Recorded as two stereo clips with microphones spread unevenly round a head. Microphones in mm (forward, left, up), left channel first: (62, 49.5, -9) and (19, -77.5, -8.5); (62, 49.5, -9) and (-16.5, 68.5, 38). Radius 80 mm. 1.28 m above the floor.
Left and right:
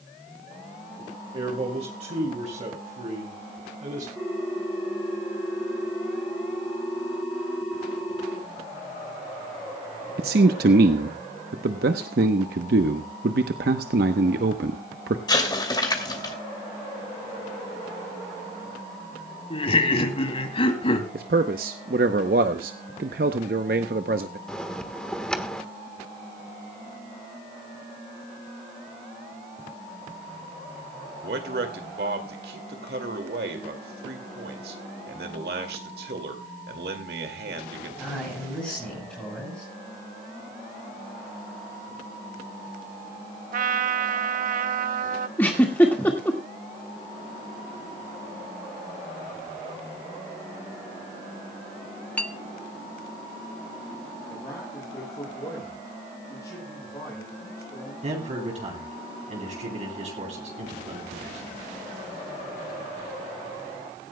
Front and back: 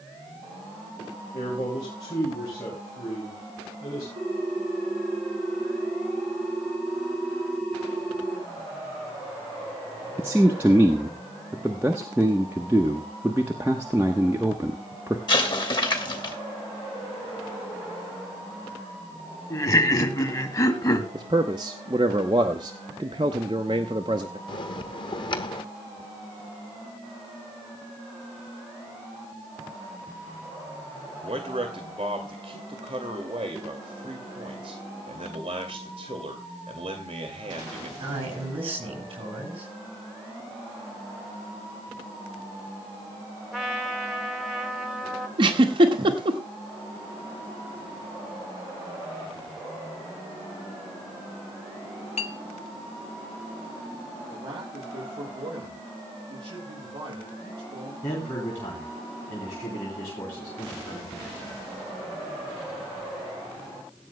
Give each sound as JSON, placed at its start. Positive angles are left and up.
{"t": 1.3, "sound": "a man speaking", "azimuth_deg": -65, "distance_m": 2.5}
{"t": 4.2, "sound": "a ringtone", "azimuth_deg": 160, "distance_m": 5.0}
{"t": 10.2, "sound": "a man speaking", "azimuth_deg": -120, "distance_m": 0.9}
{"t": 15.3, "sound": "an explosion", "azimuth_deg": 15, "distance_m": 2.5}
{"t": 19.5, "sound": "laughter", "azimuth_deg": 25, "distance_m": 2.5}
{"t": 21.1, "sound": "a man speaking", "azimuth_deg": -140, "distance_m": 0.7}
{"t": 24.5, "sound": "a bell", "azimuth_deg": -15, "distance_m": 1.3}
{"t": 31.2, "sound": "a man speaking", "azimuth_deg": -140, "distance_m": 2.0}
{"t": 38.0, "sound": "a man speaking", "azimuth_deg": 155, "distance_m": 10.0}
{"t": 43.5, "sound": "a trumpet", "azimuth_deg": -95, "distance_m": 1.1}
{"t": 45.4, "sound": "a giggle", "azimuth_deg": 150, "distance_m": 1.7}
{"t": 52.2, "sound": "a clink", "azimuth_deg": -10, "distance_m": 0.9}
{"t": 54.3, "sound": "a man speaking", "azimuth_deg": 140, "distance_m": 9.5}
{"t": 58.0, "sound": "a man speaking", "azimuth_deg": -75, "distance_m": 3.0}